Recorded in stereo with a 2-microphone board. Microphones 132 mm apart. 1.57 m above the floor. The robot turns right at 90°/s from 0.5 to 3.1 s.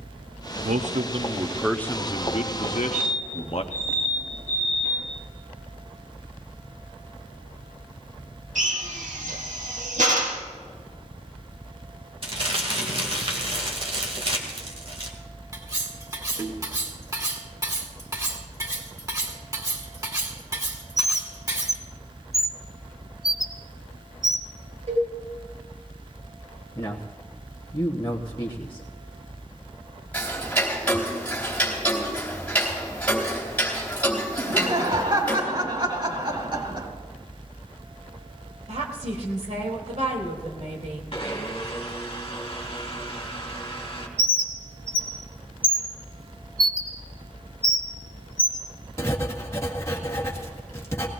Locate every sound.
0.6 s a man speaking: 95° right, 0.8 m; by 3.6 s 130° left, 0.8 m
2.6 s a fire alarm: 65° right (ahead or behind), 6.5 m; by 5.0 s 75° right (ahead or behind), 6.5 m
8.6 s a drill: 75° right (ahead or behind), 1.9 m
12.2 s crumpling: 50° right (ahead or behind), 2.0 m
15.5 s cutlery clinking: 25° right (ahead or behind), 2 m
21.0 s a bird: centre (ahead or behind), 0.6 m
24.9 s a cowbell: 65° right (ahead or behind), 5.5 m
26.8 s a man speaking: 35° left (ahead or behind), 1.0 m
30.1 s ticking: 15° left (ahead or behind), 3.5 m
34.4 s laughter: 40° right (ahead or behind), 2.5 m
38.7 s a woman speaking: 60° right (ahead or behind), 3 m
41.1 s a blender: 50° left (ahead or behind), 2 m
44.2 s a bird: 45° left (ahead or behind), 2 m
49.0 s writing: 25° left (ahead or behind), 1.7 m